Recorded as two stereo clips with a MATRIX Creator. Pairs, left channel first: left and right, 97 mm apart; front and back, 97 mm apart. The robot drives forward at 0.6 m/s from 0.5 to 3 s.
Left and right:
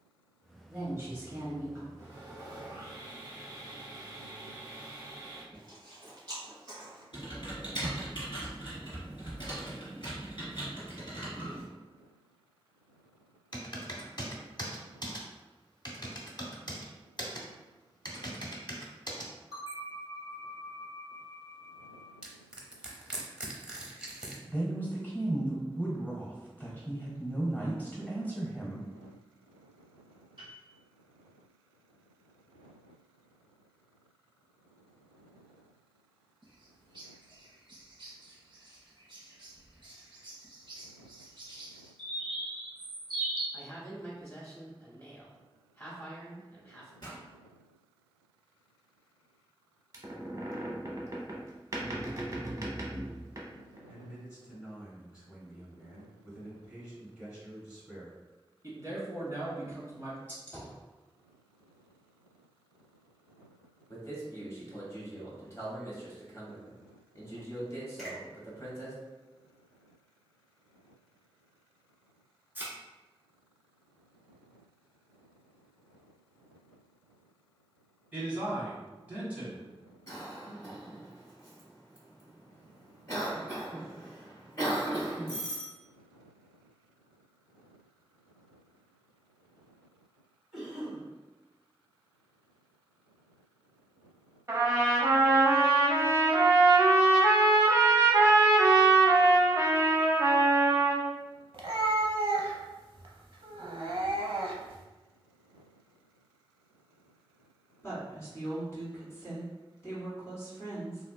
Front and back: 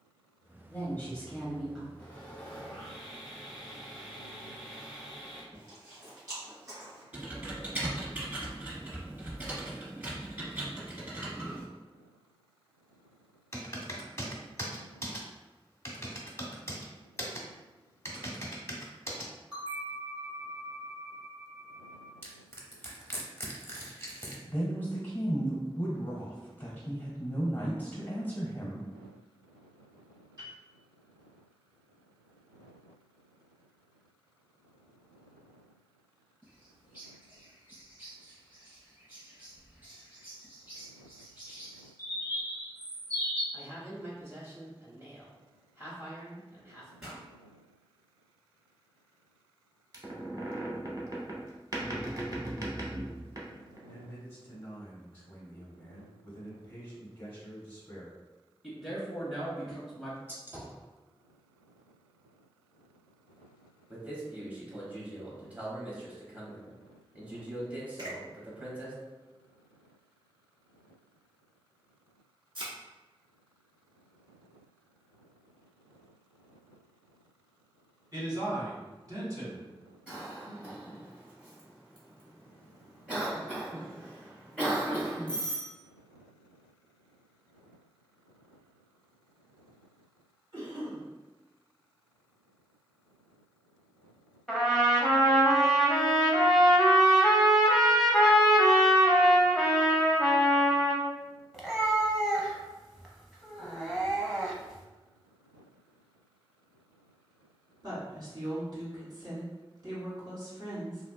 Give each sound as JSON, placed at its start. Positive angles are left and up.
{"t": 0.7, "sound": "a woman speaking", "azimuth_deg": -45, "distance_m": 1.5}
{"t": 2.0, "sound": "sawing", "azimuth_deg": -60, "distance_m": 1.6}
{"t": 5.5, "sound": "chewing", "azimuth_deg": -130, "distance_m": 1.8}
{"t": 7.1, "sound": "typing on a keyboard", "azimuth_deg": 115, "distance_m": 1.9}
{"t": 13.5, "sound": "typing on a keyboard", "azimuth_deg": 60, "distance_m": 0.7}
{"t": 19.5, "sound": "a bell", "azimuth_deg": -135, "distance_m": 1.6}
{"t": 22.2, "sound": "crushing", "azimuth_deg": -25, "distance_m": 0.6}
{"t": 24.5, "sound": "a woman speaking", "azimuth_deg": 40, "distance_m": 1.1}
{"t": 30.4, "sound": "a piano", "azimuth_deg": -130, "distance_m": 1.8}
{"t": 36.4, "sound": "a bird", "azimuth_deg": -120, "distance_m": 1.8}
{"t": 42.0, "sound": "a bird", "azimuth_deg": 15, "distance_m": 1.4}
{"t": 43.5, "sound": "a man speaking", "azimuth_deg": 135, "distance_m": 1.1}
{"t": 47.0, "sound": "a pop", "azimuth_deg": 105, "distance_m": 1.8}
{"t": 49.9, "sound": "a squeak", "azimuth_deg": -140, "distance_m": 0.7}
{"t": 53.9, "sound": "a man speaking", "azimuth_deg": -25, "distance_m": 1.0}
{"t": 58.6, "sound": "a man speaking", "azimuth_deg": -100, "distance_m": 1.3}
{"t": 60.3, "sound": "a gunshot", "azimuth_deg": 135, "distance_m": 1.0}
{"t": 63.9, "sound": "a man speaking", "azimuth_deg": 120, "distance_m": 1.1}
{"t": 68.0, "sound": "a finger snap", "azimuth_deg": 175, "distance_m": 1.8}
{"t": 72.5, "sound": "a thud", "azimuth_deg": -160, "distance_m": 0.8}
{"t": 78.1, "sound": "a man speaking", "azimuth_deg": -160, "distance_m": 1.5}
{"t": 80.1, "sound": "a cough", "azimuth_deg": 105, "distance_m": 1.2}
{"t": 85.3, "sound": "a doorbell", "azimuth_deg": 130, "distance_m": 1.7}
{"t": 90.5, "sound": "a cough", "azimuth_deg": -175, "distance_m": 1.8}
{"t": 94.5, "sound": "a trumpet", "azimuth_deg": -80, "distance_m": 0.7}
{"t": 101.5, "sound": "a cat meowing", "azimuth_deg": -90, "distance_m": 0.6}
{"t": 107.8, "sound": "a woman speaking", "azimuth_deg": 145, "distance_m": 1.9}